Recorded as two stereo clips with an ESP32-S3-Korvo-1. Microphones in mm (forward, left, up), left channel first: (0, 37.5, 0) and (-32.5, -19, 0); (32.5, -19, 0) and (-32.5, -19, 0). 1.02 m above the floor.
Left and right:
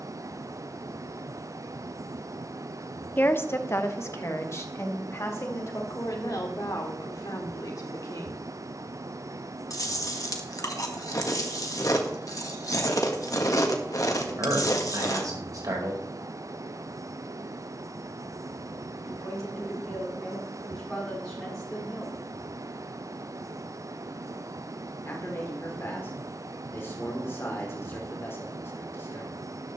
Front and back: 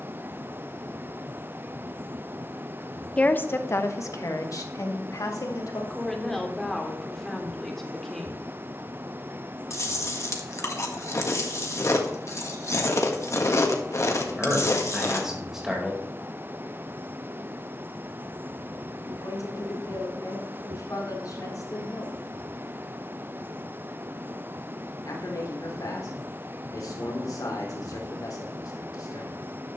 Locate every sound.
3.2 s a woman speaking: 45° left, 0.7 m; by 5.8 s 15° left, 3 m
5.9 s a woman speaking: 85° left, 2.5 m
9.7 s chewing: 35° left, 1.5 m
14.4 s a man speaking: 100° right, 4.5 m
19.1 s a woman speaking: 25° right, 6.5 m
25.1 s a man speaking: 10° left, 3 m